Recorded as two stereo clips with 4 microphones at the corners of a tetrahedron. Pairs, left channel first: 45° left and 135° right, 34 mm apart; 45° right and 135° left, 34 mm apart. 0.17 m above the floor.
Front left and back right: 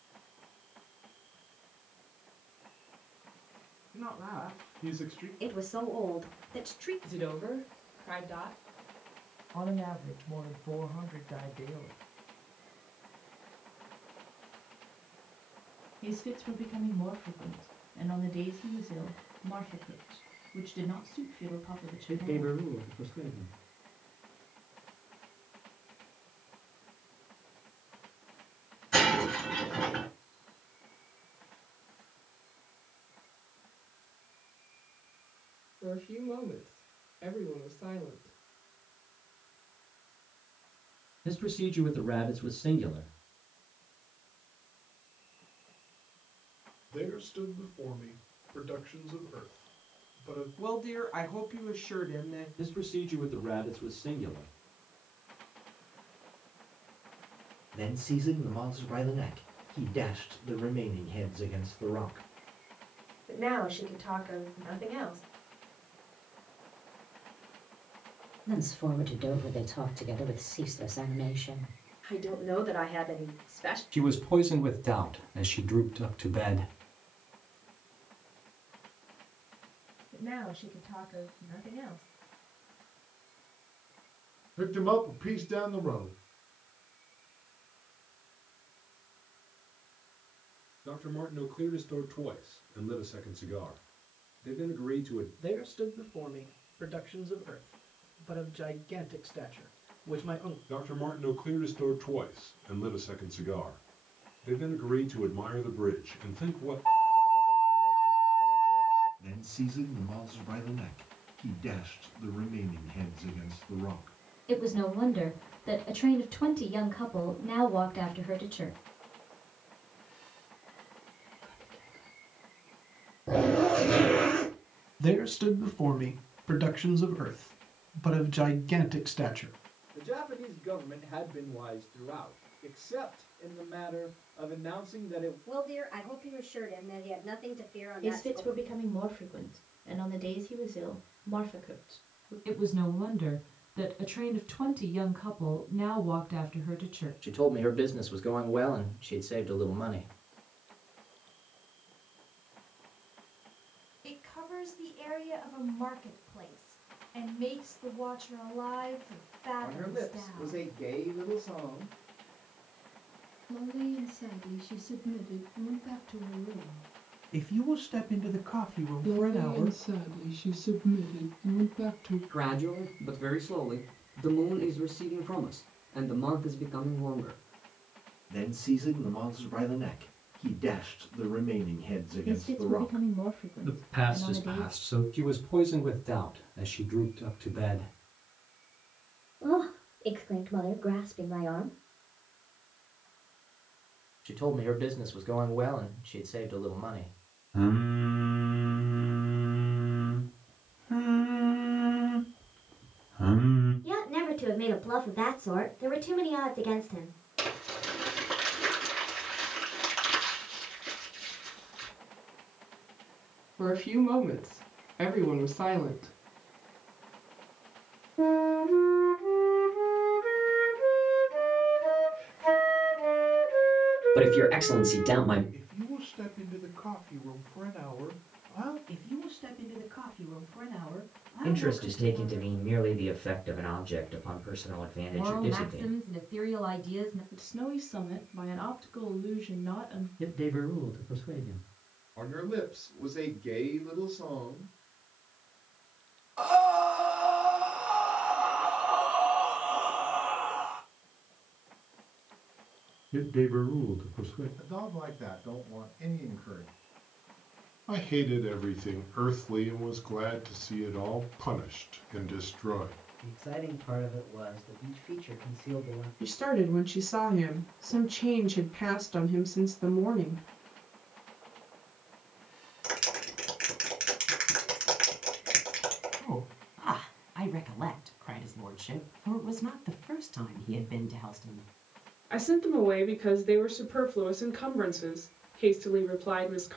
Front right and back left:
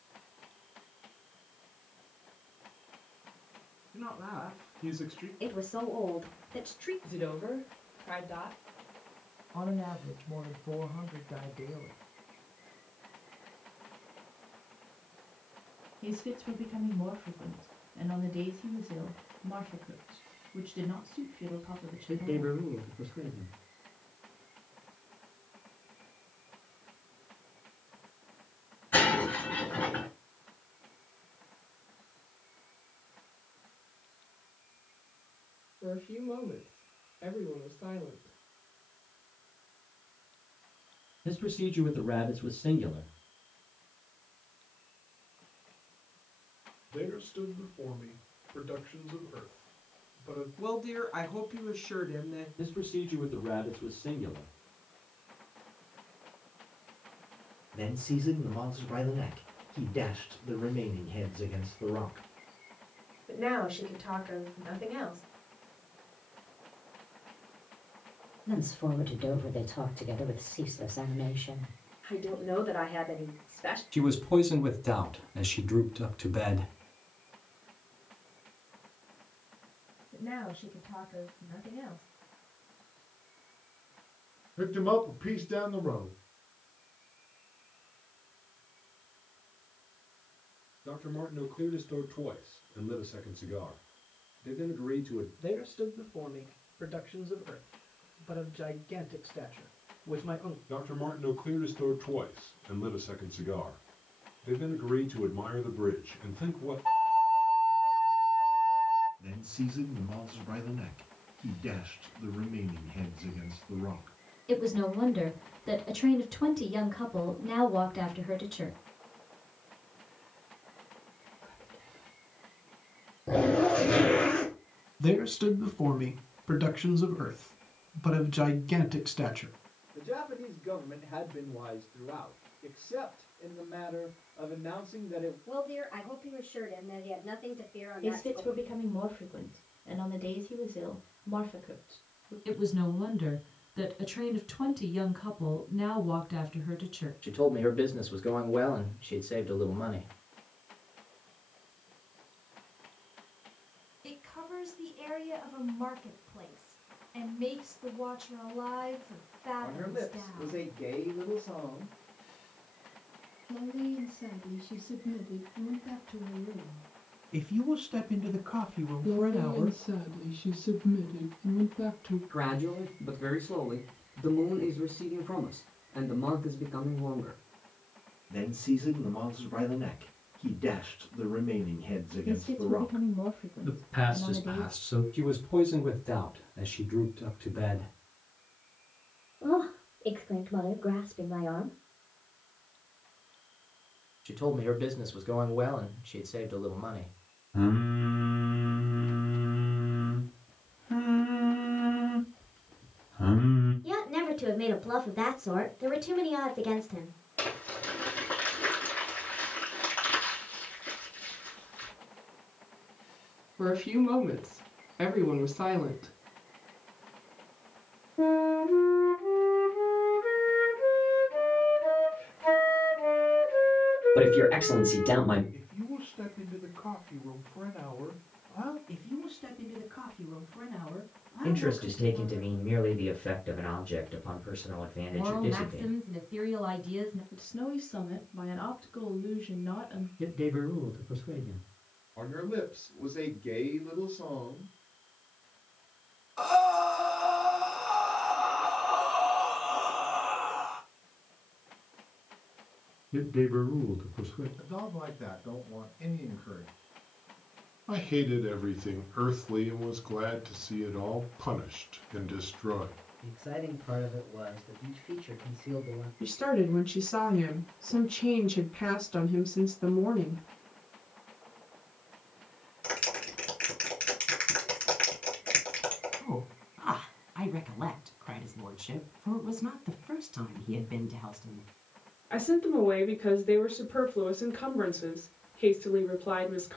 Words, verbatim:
Not that. Music Street. It was so old that treat. Is it over? Cried Dot. On an average, more than four hundred die daily. His fits were becoming more frequent, and on the days he was ill, Martha cooked, which did not suit Fyodor Pavlovich at all. For a few moments, everyone was silent. His procedure with the rabbits was singular. There stood before me productions of earth, but a... Well, dear, I hope you assured him that... His procedure with the rabbits was singular. Then seizing the monster by the neck, he dashed the remaining heads against the rock. But now she could talk of nothing else. Thenceforward to Dover they talked together with ceaseless animation. I don't know that I have any special... She was poisoned with doubt as she drooped up to bed. But now she could talk of nothing else. Picked him up a piece down the road. Doctor Martineau cleared his throat twice and lit a second cigar. They then agreed to it. There stood before me productions of earth, but of gigantic stature, which my uncle... Doctor Martineau cleared his throat twice and lit a second cigar. They then agreed to admire the bridge and think what... Then seizing the monster by the neck, he dashed the remaining heads against the rock. It was no wonder that a train of twenty young couple now walked after her to church. There stood before me productions of earth, but of gigantic stature. The Japanese government had been wise throughout, except in the matter of announcing that it... Well, dear, I hope you assured him that he had nothing to fear on that... His fits were becoming more frequent, and on the days he was ill, Martha cooked. It was no wonder that a train of twenty young couple now walked after her to church. She told me her business was going well and she had saved a little money. It covers the area of a marketplace and makes the watcher alive for fathoms down. On her lips down. Was a gay little song. Slowly and sadly she submitted and went back to her room. If you will step into the coffee room slowly for an hour... and sadly she submitted and went back to... Gradually, but very slowly, the moon is receding from us, and the month is becoming longer. Then seizing the monster by the neck, he dashed the remaining heads against the rock. Becoming more frequent. The past is past, so she was poisoned with doubt as she drooped up to bed. Oh, exclaimed Mother, grasping my arm. She told me her business was going well and she had saved a little money. Um, um, um. He ought never to have made a bluff of that sort. There were too many odds against him. For a few moments, everyone was silent. But if your excellency doubt my... If you will step into the coffee room for an hour, I'll... If you will step into the coffee room for an hour, I'll... Interest is taken to mean merely the effect of an object upon personal advantage or disadvantage. Moral maxims and ethereal ideas... The snowy summit, by an optical illusion not... Un Hip de Berulle to persuade him. On her lips was a gay little song. Hit de Berulle to persuade. A dog like that don't want any encouragement. I hated everything earthly and was glad to see it all punished and destroyed. The exciting part of it was that each feature concealed the one. She started when she saw him. Some change had passed on him since the morning. Oh, ah, I recollect, cried his lordship, for it was not the first time he had been to Helston. I sent them away because they were superfluous encumbrances, hastily replied Miss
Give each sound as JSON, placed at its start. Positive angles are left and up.
{"t": 3.9, "sound": "a woman speaking", "azimuth_deg": -160, "distance_m": 1.2}
{"t": 5.4, "sound": "a woman speaking", "azimuth_deg": -25, "distance_m": 2.5}
{"t": 7.0, "sound": "a woman speaking", "azimuth_deg": -60, "distance_m": 3.0}
{"t": 9.5, "sound": "a woman speaking", "azimuth_deg": -5, "distance_m": 1.0}
{"t": 16.0, "sound": "a woman speaking", "azimuth_deg": 120, "distance_m": 1.5}
{"t": 22.1, "sound": "a man speaking", "azimuth_deg": 175, "distance_m": 1.4}
{"t": 28.9, "sound": "breaking glass", "azimuth_deg": -30, "distance_m": 4.0}
{"t": 35.8, "sound": "a woman speaking", "azimuth_deg": -45, "distance_m": 4.0}
{"t": 41.2, "sound": "a man speaking", "azimuth_deg": -20, "distance_m": 2.5}
{"t": 46.9, "sound": "a man speaking", "azimuth_deg": -55, "distance_m": 4.0}
{"t": 50.6, "sound": "a woman speaking", "azimuth_deg": 15, "distance_m": 1.2}
{"t": 52.6, "sound": "a man speaking", "azimuth_deg": -50, "distance_m": 4.0}
{"t": 57.7, "sound": "a man speaking", "azimuth_deg": -65, "distance_m": 2.5}
{"t": 63.3, "sound": "a woman speaking", "azimuth_deg": 180, "distance_m": 2.0}
{"t": 68.5, "sound": "a woman speaking", "azimuth_deg": -55, "distance_m": 3.5}
{"t": 72.0, "sound": "a woman speaking", "azimuth_deg": -45, "distance_m": 3.5}
{"t": 73.9, "sound": "a man speaking", "azimuth_deg": -125, "distance_m": 1.3}
{"t": 80.1, "sound": "a woman speaking", "azimuth_deg": -65, "distance_m": 4.0}
{"t": 84.6, "sound": "a man speaking", "azimuth_deg": -15, "distance_m": 2.5}
{"t": 90.8, "sound": "a man speaking", "azimuth_deg": -65, "distance_m": 3.0}
{"t": 95.4, "sound": "a man speaking", "azimuth_deg": -65, "distance_m": 3.5}
{"t": 100.7, "sound": "a man speaking", "azimuth_deg": -30, "distance_m": 3.0}
{"t": 106.8, "sound": "a flute", "azimuth_deg": 40, "distance_m": 0.8}
{"t": 109.2, "sound": "a man speaking", "azimuth_deg": 140, "distance_m": 2.0}
{"t": 114.5, "sound": "a woman speaking", "azimuth_deg": 30, "distance_m": 1.6}
{"t": 121.2, "sound": "whispering", "azimuth_deg": -55, "distance_m": 3.0}
{"t": 123.3, "sound": "a zipper", "azimuth_deg": -15, "distance_m": 1.8}
{"t": 125.0, "sound": "a man speaking", "azimuth_deg": 0, "distance_m": 1.0}
{"t": 129.9, "sound": "a man speaking", "azimuth_deg": -45, "distance_m": 3.0}
{"t": 135.5, "sound": "a woman speaking", "azimuth_deg": -55, "distance_m": 3.0}
{"t": 138.0, "sound": "a woman speaking", "azimuth_deg": -35, "distance_m": 3.5}
{"t": 142.4, "sound": "a woman speaking", "azimuth_deg": -130, "distance_m": 1.7}
{"t": 147.2, "sound": "a man speaking", "azimuth_deg": -50, "distance_m": 2.0}
{"t": 154.0, "sound": "a woman speaking", "azimuth_deg": 90, "distance_m": 1.5}
{"t": 159.6, "sound": "a man speaking", "azimuth_deg": -55, "distance_m": 2.5}
{"t": 163.5, "sound": "a woman speaking", "azimuth_deg": -55, "distance_m": 2.5}
{"t": 167.3, "sound": "a man speaking", "azimuth_deg": 130, "distance_m": 1.1}
{"t": 169.0, "sound": "a woman speaking", "azimuth_deg": -45, "distance_m": 2.0}
{"t": 172.3, "sound": "a man speaking", "azimuth_deg": -60, "distance_m": 3.5}
{"t": 178.3, "sound": "a man speaking", "azimuth_deg": -45, "distance_m": 1.8}
{"t": 182.2, "sound": "a woman speaking", "azimuth_deg": -25, "distance_m": 3.5}
{"t": 183.6, "sound": "a man speaking", "azimuth_deg": -85, "distance_m": 2.5}
{"t": 185.1, "sound": "a man speaking", "azimuth_deg": -20, "distance_m": 2.5}
{"t": 189.4, "sound": "a woman speaking", "azimuth_deg": -50, "distance_m": 3.5}
{"t": 194.2, "sound": "a man speaking", "azimuth_deg": -150, "distance_m": 1.2}
{"t": 197.5, "sound": "singing", "azimuth_deg": -35, "distance_m": 3.5}
{"t": 203.8, "sound": "a woman speaking", "azimuth_deg": 70, "distance_m": 1.5}
{"t": 207.4, "sound": "crumpling", "azimuth_deg": -50, "distance_m": 3.5}
{"t": 213.6, "sound": "a woman speaking", "azimuth_deg": -155, "distance_m": 1.4}
{"t": 218.2, "sound": "a flute", "azimuth_deg": -50, "distance_m": 3.5}
{"t": 224.2, "sound": "a man speaking", "azimuth_deg": -40, "distance_m": 3.5}
{"t": 225.5, "sound": "a man speaking", "azimuth_deg": -40, "distance_m": 3.0}
{"t": 228.9, "sound": "a man speaking", "azimuth_deg": -100, "distance_m": 1.7}
{"t": 231.4, "sound": "a man speaking", "azimuth_deg": -15, "distance_m": 2.0}
{"t": 235.1, "sound": "a woman speaking", "azimuth_deg": 180, "distance_m": 2.5}
{"t": 237.3, "sound": "a woman speaking", "azimuth_deg": -55, "distance_m": 2.5}
{"t": 240.2, "sound": "a man speaking", "azimuth_deg": 70, "distance_m": 1.7}
{"t": 242.2, "sound": "a man speaking", "azimuth_deg": -50, "distance_m": 3.0}
{"t": 246.4, "sound": "breathing", "azimuth_deg": -130, "distance_m": 1.5}
{"t": 253.1, "sound": "a man speaking", "azimuth_deg": -145, "distance_m": 1.3}
{"t": 254.6, "sound": "a man speaking", "azimuth_deg": -60, "distance_m": 1.7}
{"t": 257.9, "sound": "a man speaking", "azimuth_deg": 90, "distance_m": 1.3}
{"t": 263.2, "sound": "a man speaking", "azimuth_deg": 175, "distance_m": 1.9}
{"t": 266.2, "sound": "a woman speaking", "azimuth_deg": -45, "distance_m": 1.4}
{"t": 272.8, "sound": "a clap", "azimuth_deg": -75, "distance_m": 2.5}
{"t": 276.2, "sound": "a woman speaking", "azimuth_deg": 170, "distance_m": 1.1}
{"t": 282.3, "sound": "a woman speaking", "azimuth_deg": -60, "distance_m": 2.5}